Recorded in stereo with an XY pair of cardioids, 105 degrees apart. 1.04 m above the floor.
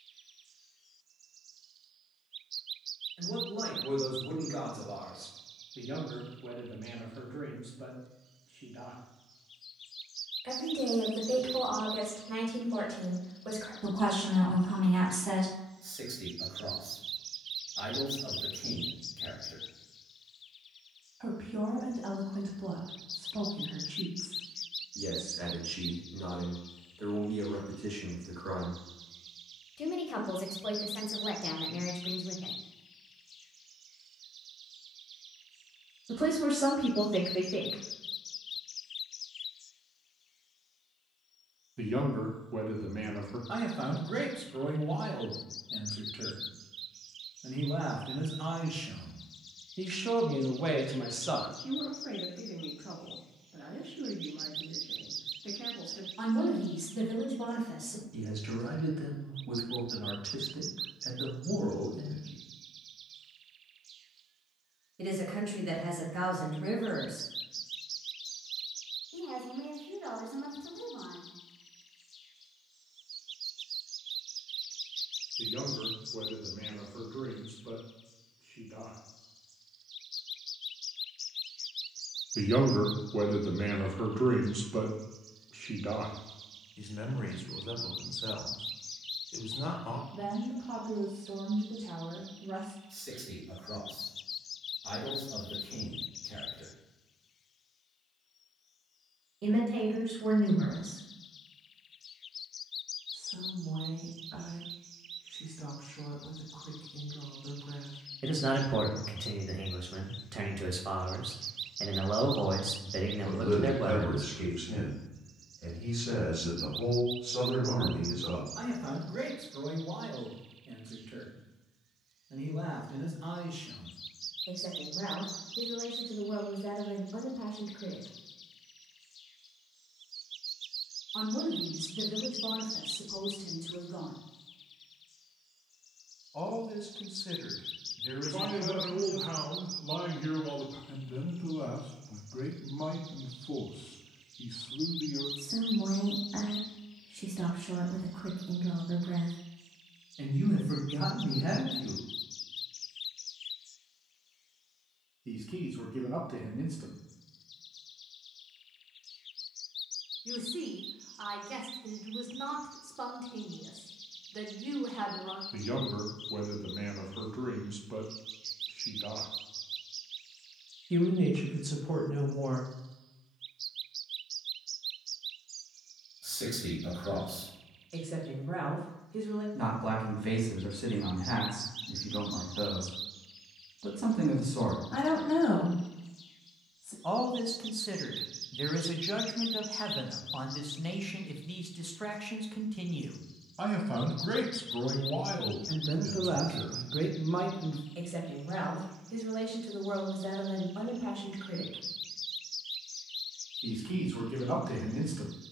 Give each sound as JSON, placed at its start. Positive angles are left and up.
{"t": 3.2, "sound": "a man speaking", "azimuth_deg": -65, "distance_m": 1.2}
{"t": 5.8, "sound": "a man speaking", "azimuth_deg": -55, "distance_m": 0.9}
{"t": 10.4, "sound": "a woman speaking", "azimuth_deg": -70, "distance_m": 1.1}
{"t": 13.8, "sound": "a woman speaking", "azimuth_deg": -60, "distance_m": 1.1}
{"t": 15.8, "sound": "a man speaking", "azimuth_deg": -60, "distance_m": 1.0}
{"t": 21.2, "sound": "a woman speaking", "azimuth_deg": -55, "distance_m": 1.0}
{"t": 24.9, "sound": "a man speaking", "azimuth_deg": -55, "distance_m": 1.3}
{"t": 29.8, "sound": "a woman speaking", "azimuth_deg": 50, "distance_m": 0.6}
{"t": 36.1, "sound": "a woman speaking", "azimuth_deg": -40, "distance_m": 0.7}
{"t": 41.8, "sound": "a man speaking", "azimuth_deg": -35, "distance_m": 0.7}
{"t": 43.5, "sound": "a man speaking", "azimuth_deg": -55, "distance_m": 0.9}
{"t": 49.8, "sound": "a man speaking", "azimuth_deg": -30, "distance_m": 0.6}
{"t": 51.6, "sound": "a woman speaking", "azimuth_deg": -50, "distance_m": 1.1}
{"t": 56.2, "sound": "a woman speaking", "azimuth_deg": -60, "distance_m": 1.1}
{"t": 58.1, "sound": "a man speaking", "azimuth_deg": -55, "distance_m": 1.0}
{"t": 65.0, "sound": "a woman speaking", "azimuth_deg": -55, "distance_m": 1.3}
{"t": 69.1, "sound": "a woman speaking", "azimuth_deg": -65, "distance_m": 1.0}
{"t": 75.4, "sound": "a man speaking", "azimuth_deg": -70, "distance_m": 0.9}
{"t": 82.3, "sound": "a man speaking", "azimuth_deg": -45, "distance_m": 0.7}
{"t": 86.8, "sound": "a man speaking", "azimuth_deg": 65, "distance_m": 0.5}
{"t": 90.1, "sound": "a woman speaking", "azimuth_deg": -60, "distance_m": 0.8}
{"t": 92.9, "sound": "a man speaking", "azimuth_deg": -60, "distance_m": 1.2}
{"t": 99.4, "sound": "a woman speaking", "azimuth_deg": -70, "distance_m": 1.1}
{"t": 103.1, "sound": "a woman speaking", "azimuth_deg": -55, "distance_m": 1.4}
{"t": 108.2, "sound": "a man speaking", "azimuth_deg": -50, "distance_m": 0.7}
{"t": 113.2, "sound": "a man speaking", "azimuth_deg": -65, "distance_m": 1.1}
{"t": 118.5, "sound": "a man speaking", "azimuth_deg": -70, "distance_m": 0.9}
{"t": 124.5, "sound": "a woman speaking", "azimuth_deg": -50, "distance_m": 1.2}
{"t": 131.1, "sound": "a woman speaking", "azimuth_deg": -55, "distance_m": 1.1}
{"t": 136.3, "sound": "a man speaking", "azimuth_deg": 25, "distance_m": 0.5}
{"t": 138.2, "sound": "a man speaking", "azimuth_deg": -50, "distance_m": 0.7}
{"t": 140.9, "sound": "a man speaking", "azimuth_deg": 70, "distance_m": 0.8}
{"t": 145.4, "sound": "a woman speaking", "azimuth_deg": -50, "distance_m": 0.9}
{"t": 150.2, "sound": "a man speaking", "azimuth_deg": -60, "distance_m": 1.0}
{"t": 155.2, "sound": "a man speaking", "azimuth_deg": -45, "distance_m": 0.7}
{"t": 160.2, "sound": "a woman speaking", "azimuth_deg": -50, "distance_m": 0.5}
{"t": 165.5, "sound": "a man speaking", "azimuth_deg": -30, "distance_m": 0.6}
{"t": 170.9, "sound": "a woman speaking", "azimuth_deg": -25, "distance_m": 0.6}
{"t": 176.2, "sound": "a man speaking", "azimuth_deg": -60, "distance_m": 1.1}
{"t": 177.9, "sound": "a woman speaking", "azimuth_deg": -60, "distance_m": 0.9}
{"t": 179.5, "sound": "a man speaking", "azimuth_deg": -55, "distance_m": 1.1}
{"t": 184.9, "sound": "a woman speaking", "azimuth_deg": 65, "distance_m": 0.7}
{"t": 187.0, "sound": "a man speaking", "azimuth_deg": -5, "distance_m": 0.5}
{"t": 193.6, "sound": "a man speaking", "azimuth_deg": -25, "distance_m": 0.6}
{"t": 195.7, "sound": "a man speaking", "azimuth_deg": -50, "distance_m": 0.6}
{"t": 197.9, "sound": "a woman speaking", "azimuth_deg": -60, "distance_m": 1.0}
{"t": 203.6, "sound": "a man speaking", "azimuth_deg": -60, "distance_m": 1.1}